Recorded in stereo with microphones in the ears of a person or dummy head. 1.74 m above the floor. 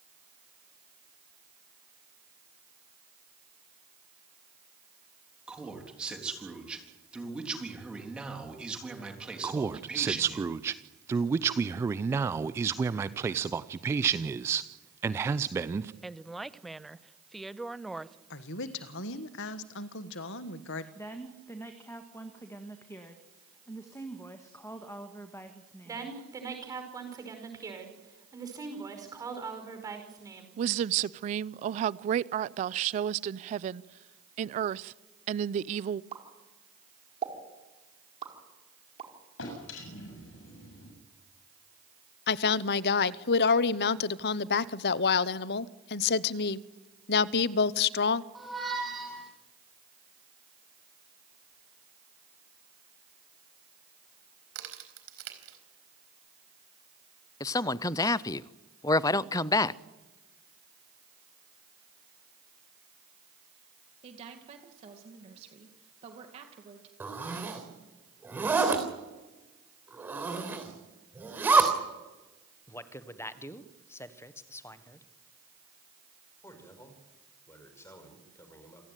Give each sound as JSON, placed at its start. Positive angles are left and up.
{"t": 5.5, "sound": "a man speaking", "side_deg": -5, "distance_m": 3.5}
{"t": 9.4, "sound": "a man speaking", "side_deg": -15, "distance_m": 0.8}
{"t": 16.0, "sound": "a woman speaking", "side_deg": 0, "distance_m": 0.9}
{"t": 18.3, "sound": "a woman speaking", "side_deg": 70, "distance_m": 1.5}
{"t": 20.9, "sound": "a woman speaking", "side_deg": 15, "distance_m": 1.6}
{"t": 25.9, "sound": "a woman speaking", "side_deg": -20, "distance_m": 5.0}
{"t": 30.6, "sound": "a woman speaking", "side_deg": -45, "distance_m": 0.7}
{"t": 36.1, "sound": "a pop", "side_deg": -40, "distance_m": 4.5}
{"t": 39.4, "sound": "a drawer", "side_deg": 80, "distance_m": 7.5}
{"t": 42.3, "sound": "a woman speaking", "side_deg": 60, "distance_m": 0.9}
{"t": 48.4, "sound": "a squeak", "side_deg": 0, "distance_m": 5.5}
{"t": 54.5, "sound": "a crack", "side_deg": -75, "distance_m": 4.5}
{"t": 57.4, "sound": "a man speaking", "side_deg": 20, "distance_m": 0.6}
{"t": 64.0, "sound": "a woman speaking", "side_deg": -35, "distance_m": 2.5}
{"t": 67.0, "sound": "a zipper", "side_deg": -10, "distance_m": 3.5}
{"t": 72.7, "sound": "a man speaking", "side_deg": 15, "distance_m": 1.5}
{"t": 76.4, "sound": "a man speaking", "side_deg": 20, "distance_m": 5.5}